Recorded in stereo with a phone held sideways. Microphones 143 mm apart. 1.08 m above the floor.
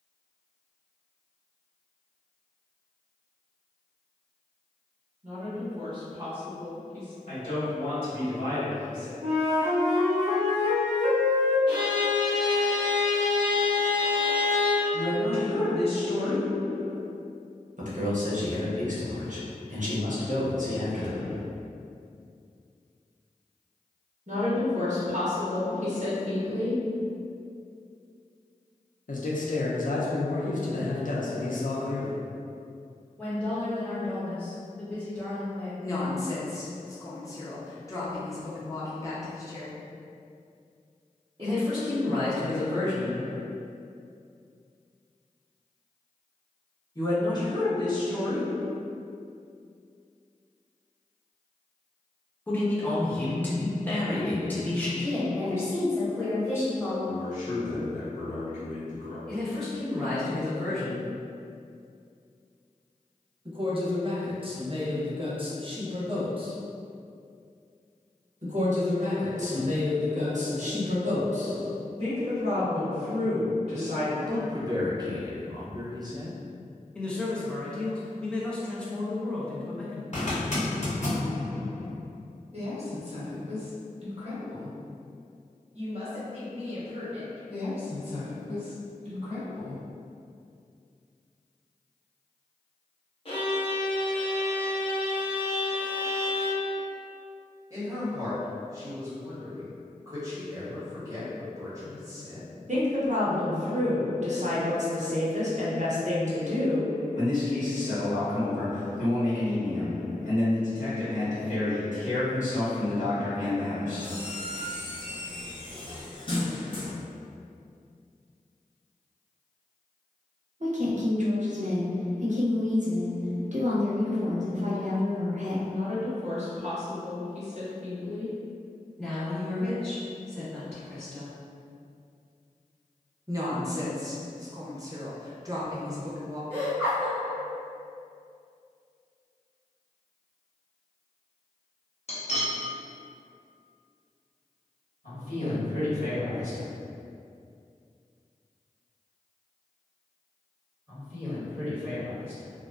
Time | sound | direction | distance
5.2 | a woman speaking | 55° right (ahead or behind) | 1.2 m
7.3 | a man speaking | 50° left (ahead or behind) | 1.6 m
9.2 | a flute | 45° right (ahead or behind) | 0.7 m
11.7 | a violin | 45° left (ahead or behind) | 1.5 m
14.9 | a woman speaking | 40° left (ahead or behind) | 0.6 m
17.8 | a man speaking | 65° right (ahead or behind) | 0.7 m
24.3 | a woman speaking | 55° right (ahead or behind) | 0.7 m
29.1 | a man speaking | 65° left (ahead or behind) | 0.5 m
33.2 | a woman speaking | 10° left (ahead or behind) | 0.6 m
35.8 | a woman speaking | 20° left (ahead or behind) | 0.6 m
41.4 | a man speaking | 30° right (ahead or behind) | 0.7 m
47.0 | a woman speaking | 30° left (ahead or behind) | 1.3 m
52.5 | a man speaking | 10° left (ahead or behind) | 0.6 m
55.0 | a woman speaking | 15° left (ahead or behind) | 1.0 m
57.1 | a man speaking | 60° left (ahead or behind) | 1.0 m
59.3 | a man speaking | 5° left (ahead or behind) | 1.7 m
63.5 | a man speaking | 40° right (ahead or behind) | 0.5 m
68.4 | a man speaking | 55° right (ahead or behind) | 0.9 m
72.0 | a woman speaking | 45° right (ahead or behind) | 1.0 m
74.3 | a man speaking | 30° right (ahead or behind) | 0.5 m
77.0 | a man speaking | 5° left (ahead or behind) | 0.5 m
80.1 | a zipper | 55° left (ahead or behind) | 1.6 m
82.5 | a woman speaking | 50° right (ahead or behind) | 0.8 m
85.7 | a woman speaking | 50° right (ahead or behind) | 1.0 m
87.5 | a woman speaking | 40° right (ahead or behind) | 1.0 m
93.2 | a violin | 45° left (ahead or behind) | 0.7 m
97.7 | a man speaking | 25° right (ahead or behind) | 1.0 m
102.7 | a woman speaking | 55° right (ahead or behind) | 0.6 m
107.2 | a man speaking | 60° left (ahead or behind) | 1.3 m
114.0 | a squeak | 35° left (ahead or behind) | 0.7 m
120.6 | a woman speaking | 60° right (ahead or behind) | 0.6 m
125.7 | a woman speaking | 50° right (ahead or behind) | 0.8 m
129.0 | a woman speaking | 5° left (ahead or behind) | 1.7 m
133.3 | a woman speaking | 25° right (ahead or behind) | 0.5 m
136.5 | laughter | 15° right (ahead or behind) | 1.0 m
142.1 | cutlery clinking | 50° left (ahead or behind) | 0.5 m
145.0 | a man speaking | 50° left (ahead or behind) | 1.5 m
150.9 | a man speaking | 10° left (ahead or behind) | 1.4 m